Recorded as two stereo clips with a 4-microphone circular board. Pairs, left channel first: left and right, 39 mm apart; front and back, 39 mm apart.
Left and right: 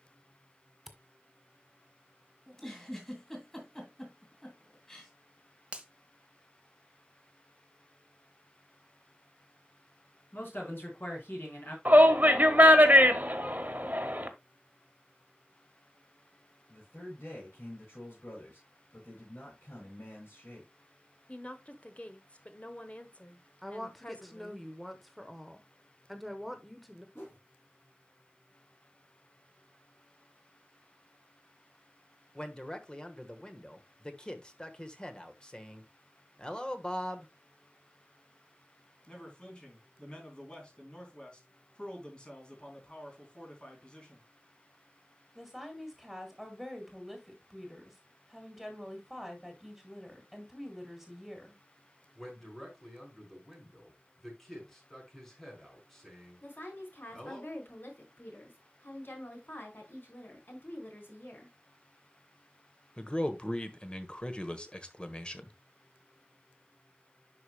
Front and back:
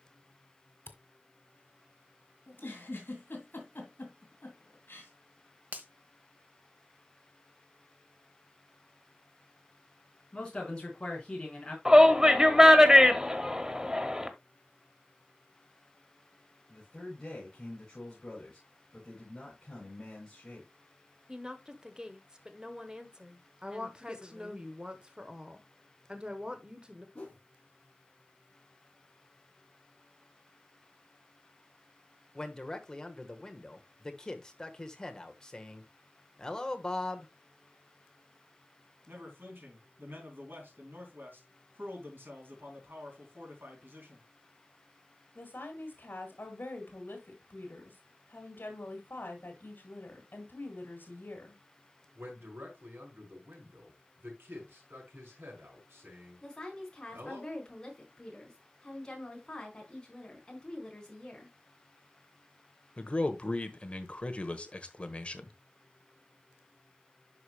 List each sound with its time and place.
0.9 s a camera shutter: straight ahead, 1.5 m
2.5 s a giggle: 15° left, 3 m
5.7 s a finger snap: 145° right, 1.2 m
10.3 s a man speaking: 65° left, 4.5 m
11.8 s a shout: 110° right, 1.4 m
16.7 s a man speaking: 75° left, 5 m
21.3 s a woman speaking: 125° left, 1.1 m
23.6 s a woman speaking: straight behind, 0.9 m
27.1 s a whoosh: 55° left, 5 m
32.4 s a man speaking: 55° left, 1.2 m
39.1 s a man speaking: 160° left, 3.5 m
45.4 s a woman speaking: 10° left, 2 m
52.1 s a man speaking: 175° left, 5 m
56.4 s a woman speaking: 70° left, 4 m
63.0 s a man speaking: 40° left, 1.1 m